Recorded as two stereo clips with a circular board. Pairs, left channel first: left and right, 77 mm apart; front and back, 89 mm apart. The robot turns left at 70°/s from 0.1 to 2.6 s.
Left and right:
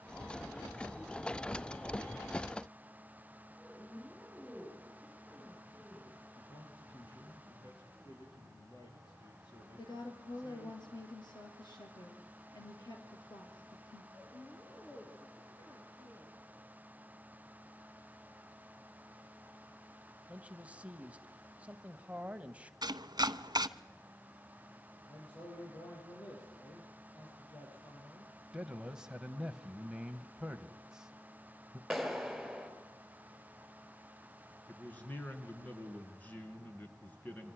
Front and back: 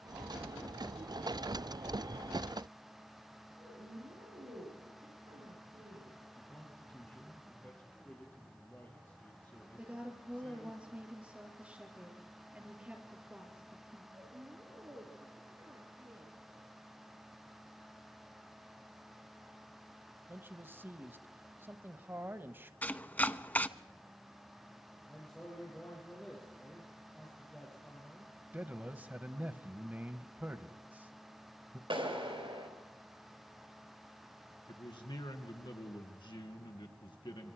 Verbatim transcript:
The god of Polar once made himself a shepherd, and he kept the flock of sheep. Then she will seize something hard and sh- And so we're going to live, right? After that's fine. Daedalus had a nephew named Perdius. It was nearing the middle of June, and it was getting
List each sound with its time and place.
3.6 s a woman speaking: straight behind, 9.5 m
6.4 s a man speaking: 70° left, 7.5 m
9.8 s a woman speaking: 105° left, 5 m
14.1 s a woman speaking: 125° left, 5 m
20.3 s a man speaking: 145° right, 1.0 m
22.8 s chopping: 70° right, 0.7 m
25.1 s a man speaking: 85° left, 7 m
28.5 s a man speaking: 155° right, 1.0 m
31.9 s a clap: 175° right, 4 m
34.7 s a man speaking: 25° left, 3 m